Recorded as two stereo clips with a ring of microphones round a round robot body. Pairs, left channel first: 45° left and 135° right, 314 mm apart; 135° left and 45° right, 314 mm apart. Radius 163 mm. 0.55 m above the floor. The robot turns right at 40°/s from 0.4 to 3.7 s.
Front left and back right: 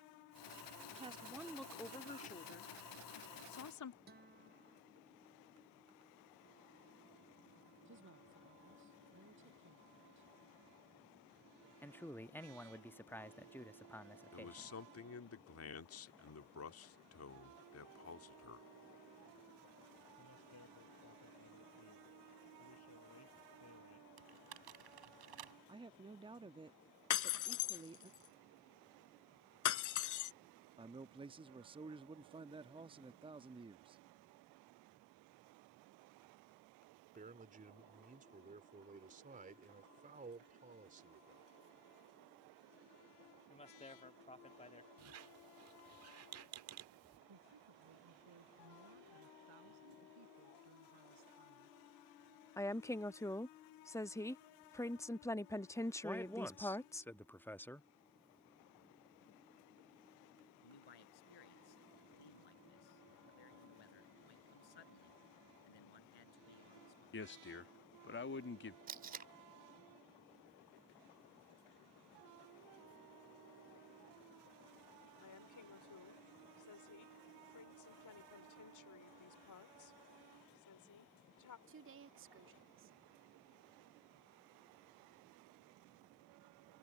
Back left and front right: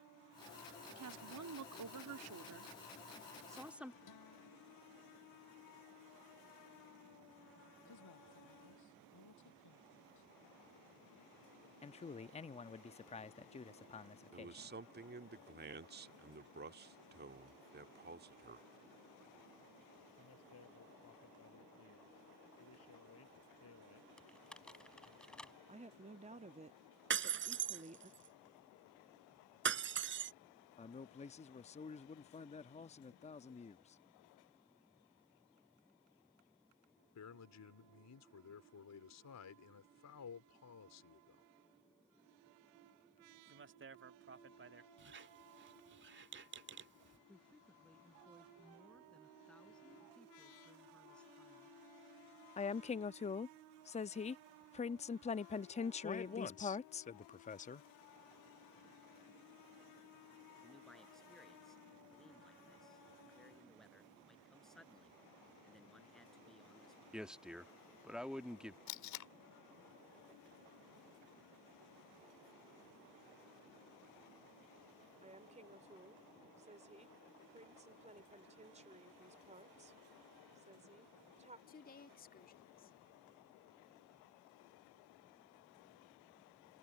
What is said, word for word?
cast one look over her shoulder, saw some... And truly, anyone would be surprised at Judas upon this occasion. There was something in the glance and the brusque tone that puzzled her. I have no doubt of it, but equally... I know places where soldiers wouldn't find that horse in a thousand years. Fair and legitimate means were therefore laid aside, and a foul policy about. We must therefore profit by their... I am King O'Toole, says he, Prince and Plenipotentiary of these parts, said the professor. Knew by experience, a leave like this, very good weather, might come suddenly, and then one had to be on his... Yes, dear, but I wouldn't give... Two-day excursions.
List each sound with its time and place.
0.9 s a woman speaking: 70° right; by 4.0 s 40° left
4.1 s a guitar: 165° left
7.8 s a woman speaking: 170° left
11.8 s a man speaking: 115° left
14.3 s a man speaking: 10° left
20.2 s a man speaking: 90° left
24.2 s typing on a keyboard: 135° right
25.7 s a woman speaking: 80° right
27.1 s breaking glass: 10° left
30.8 s a man speaking: 175° left
37.1 s a man speaking: 160° left
43.5 s a man speaking: 15° right
45.0 s a squeak: 95° right
47.3 s a woman speaking: 140° right
52.6 s a woman speaking: 110° left
56.0 s a man speaking: 120° left
60.6 s a man speaking: 45° left
67.1 s a man speaking: 40° left
68.9 s tape being pulled: 165° left
75.2 s a woman speaking: 25° left
81.7 s a woman speaking: 170° right